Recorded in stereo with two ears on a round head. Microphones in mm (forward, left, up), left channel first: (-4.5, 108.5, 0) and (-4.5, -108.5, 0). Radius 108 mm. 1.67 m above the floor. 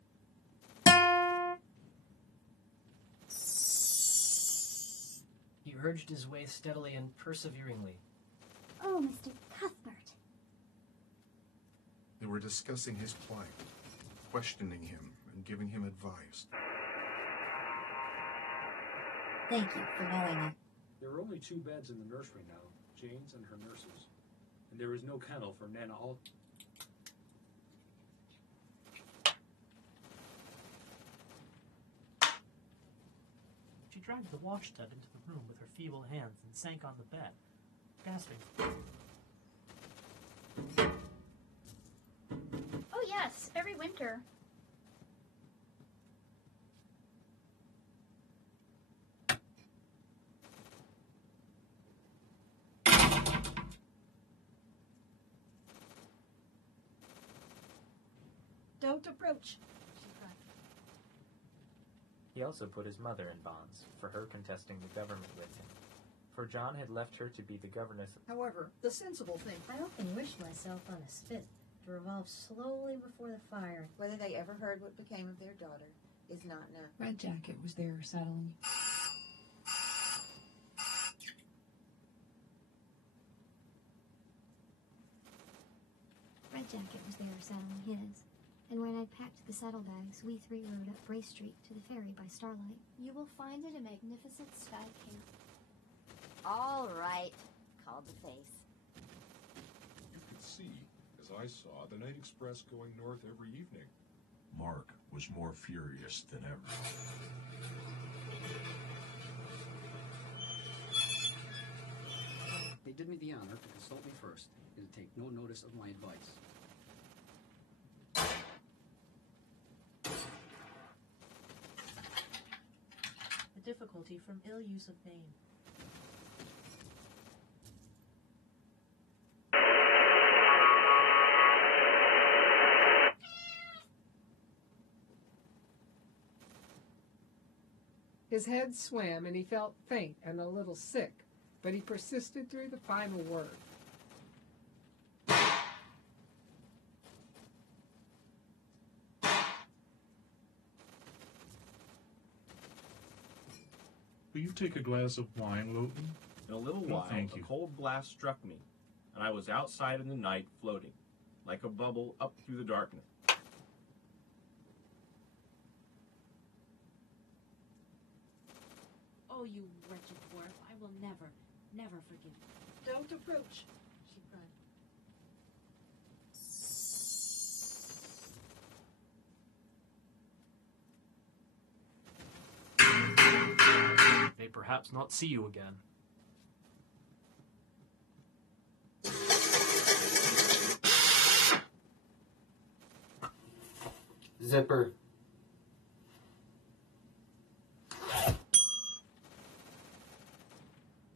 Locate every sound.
0.9 s a guitar: 15° left (ahead or behind), 0.6 m
3.3 s a chime: 5° left (ahead or behind), 0.5 m
5.7 s a man speaking: 55° left (ahead or behind), 1.1 m
8.8 s a woman speaking: 10° right (ahead or behind), 0.7 m
12.2 s a man speaking: 90° left, 1.1 m
16.5 s a buzzer: 15° left (ahead or behind), 0.6 m
19.5 s a woman speaking: 5° left (ahead or behind), 0.6 m
21.0 s a man speaking: 40° left (ahead or behind), 1.0 m
26.2 s a crack: 5° right (ahead or behind), 1.1 m
29.2 s a clap: 35° right (ahead or behind), 0.7 m
32.2 s a clap: 45° left (ahead or behind), 0.6 m
33.9 s a man speaking: 85° right, 0.6 m
38.6 s tapping: 55° right (ahead or behind), 0.6 m
42.9 s a woman speaking: 5° left (ahead or behind), 0.9 m
49.3 s a clap: 40° left (ahead or behind), 1.3 m
52.9 s a door slam: 25° right (ahead or behind), 0.9 m
58.8 s a woman speaking: 65° right (ahead or behind), 0.7 m
62.4 s a man speaking: 15° right (ahead or behind), 0.7 m
68.3 s a woman speaking: 40° left (ahead or behind), 0.8 m
69.7 s a woman speaking: 5° left (ahead or behind), 1.0 m
74.0 s a woman speaking: 20° left (ahead or behind), 1.0 m
77.0 s a woman speaking: 35° left (ahead or behind), 1.1 m
78.6 s a doorbell: 30° left (ahead or behind), 1.3 m
81.2 s dripping: 25° right (ahead or behind), 1.3 m
86.5 s a woman speaking: 60° left (ahead or behind), 1.1 m
93.0 s a woman speaking: 20° left (ahead or behind), 0.6 m
96.4 s a woman speaking: 15° left (ahead or behind), 0.5 m
100.1 s a man speaking: 35° left (ahead or behind), 1.0 m
104.5 s a man speaking: 65° left (ahead or behind), 1.4 m
106.6 s a squeak: 25° left (ahead or behind), 1.8 m
112.8 s a man speaking: 50° left (ahead or behind), 0.8 m
118.2 s a gunshot: 35° left (ahead or behind), 1.3 m
120.0 s a gunshot: 5° left (ahead or behind), 0.9 m
121.8 s typing on a keyboard: 30° left (ahead or behind), 0.7 m
123.5 s a woman speaking: 5° right (ahead or behind), 1.1 m
129.5 s a buzzer: 45° left (ahead or behind), 0.6 m
133.2 s a cat meowing: 40° left (ahead or behind), 1.3 m
138.3 s a woman speaking: 30° left (ahead or behind), 0.5 m
145.3 s a gunshot: 60° left (ahead or behind), 1.3 m
154.3 s a man speaking: 45° left (ahead or behind), 0.8 m
156.5 s a man speaking: 65° left (ahead or behind), 1.4 m
163.3 s a clap: 45° left (ahead or behind), 0.8 m
169.3 s a woman speaking: 35° left (ahead or behind), 1.3 m
172.8 s a woman speaking: 70° left (ahead or behind), 1.3 m
176.3 s a chime: 35° left (ahead or behind), 1.4 m
182.8 s hammering: 40° left (ahead or behind), 1.5 m
184.4 s a man speaking: 80° right, 0.6 m
189.0 s a blender: 30° left (ahead or behind), 1.4 m
190.8 s a drill: 50° right (ahead or behind), 0.6 m
193.2 s a zipper: 70° left (ahead or behind), 1.3 m
198.5 s a bell: 45° right (ahead or behind), 0.5 m